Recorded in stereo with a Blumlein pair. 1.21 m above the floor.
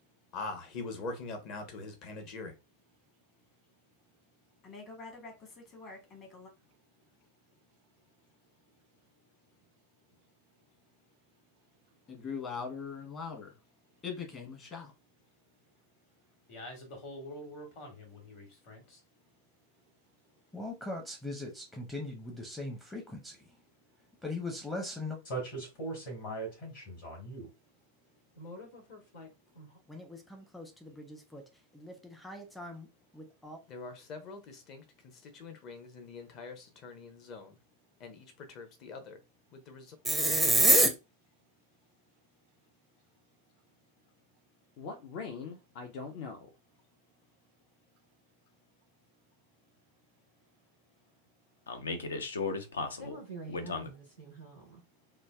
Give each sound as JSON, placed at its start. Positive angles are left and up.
{"t": 0.3, "sound": "a man speaking", "azimuth_deg": 40, "distance_m": 0.9}
{"t": 4.6, "sound": "a woman speaking", "azimuth_deg": 35, "distance_m": 1.3}
{"t": 12.1, "sound": "a man speaking", "azimuth_deg": 25, "distance_m": 1.1}
{"t": 16.5, "sound": "a man speaking", "azimuth_deg": 45, "distance_m": 1.4}
{"t": 20.5, "sound": "a man speaking", "azimuth_deg": 10, "distance_m": 0.7}
{"t": 25.2, "sound": "a man speaking", "azimuth_deg": 45, "distance_m": 1.6}
{"t": 28.4, "sound": "a woman speaking", "azimuth_deg": 55, "distance_m": 1.4}
{"t": 29.9, "sound": "a man speaking", "azimuth_deg": 5, "distance_m": 0.7}
{"t": 33.7, "sound": "a man speaking", "azimuth_deg": 35, "distance_m": 0.8}
{"t": 40.0, "sound": "a zipper", "azimuth_deg": -5, "distance_m": 0.5}
{"t": 44.8, "sound": "a man speaking", "azimuth_deg": 45, "distance_m": 0.5}
{"t": 51.7, "sound": "a man speaking", "azimuth_deg": 70, "distance_m": 0.6}
{"t": 53.0, "sound": "a woman speaking", "azimuth_deg": 65, "distance_m": 1.7}